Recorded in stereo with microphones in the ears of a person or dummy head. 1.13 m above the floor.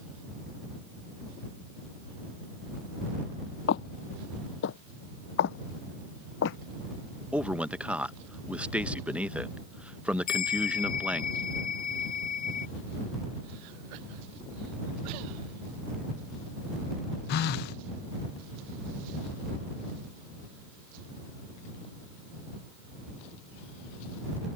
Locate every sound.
3.7 s footsteps: 65° left (ahead or behind); by 6.6 s 75° left (ahead or behind)
7.3 s a man speaking: 5° right (ahead or behind)
10.3 s a bell: 40° left (ahead or behind)
17.3 s a phone buzzing: 65° left (ahead or behind)